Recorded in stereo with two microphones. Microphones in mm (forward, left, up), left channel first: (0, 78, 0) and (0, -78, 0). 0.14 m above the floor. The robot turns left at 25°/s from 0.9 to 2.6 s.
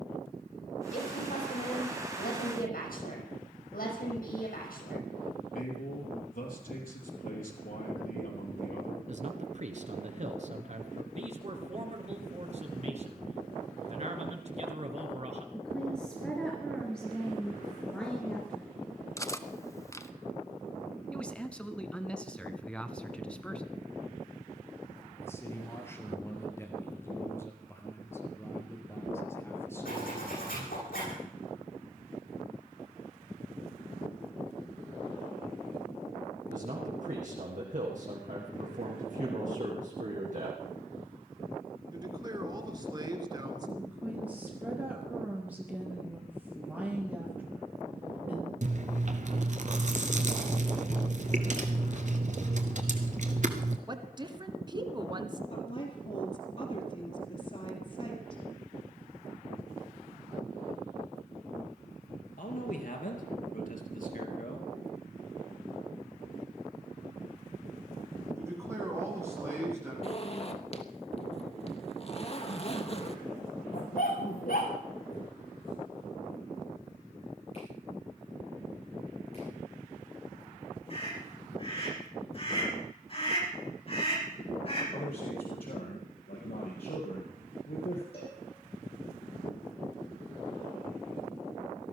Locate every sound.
0.9 s a woman speaking: 130° left, 6.5 m; by 5.1 s 90° left, 6.5 m
5.5 s a man speaking: 70° left (ahead or behind), 4 m
9.1 s a man speaking: 50° right (ahead or behind), 1.7 m
11.1 s a man speaking: 50° right (ahead or behind), 2.5 m
15.5 s a woman speaking: 5° left (ahead or behind), 2.5 m
19.2 s cutlery clinking: 20° left (ahead or behind), 0.7 m
21.1 s a man speaking: 5° left (ahead or behind), 1.1 m
25.2 s a man speaking: 15° left (ahead or behind), 3 m
29.9 s a zipper: 75° left (ahead or behind), 9 m
36.5 s a man speaking: 55° right (ahead or behind), 6 m
41.9 s a man speaking: 30° right (ahead or behind), 2.5 m
43.8 s a woman speaking: 10° right (ahead or behind), 2.5 m
48.6 s chewing: 55° right (ahead or behind), 1.4 m
53.9 s a woman speaking: 30° right (ahead or behind), 1.3 m
55.5 s a woman speaking: 50° left (ahead or behind), 2 m
62.4 s a man speaking: 65° left (ahead or behind), 2.5 m
68.4 s a man speaking: 20° right (ahead or behind), 5.5 m
70.0 s a zipper: 45° left (ahead or behind), 1.3 m
73.7 s a dog barking: 70° left (ahead or behind), 4 m
75.1 s a finger snap: 45° left (ahead or behind), 9 m
80.9 s a scream: 40° left (ahead or behind), 9.5 m
84.9 s a man speaking: 70° left (ahead or behind), 3 m
88.1 s a cowbell: 40° left (ahead or behind), 7 m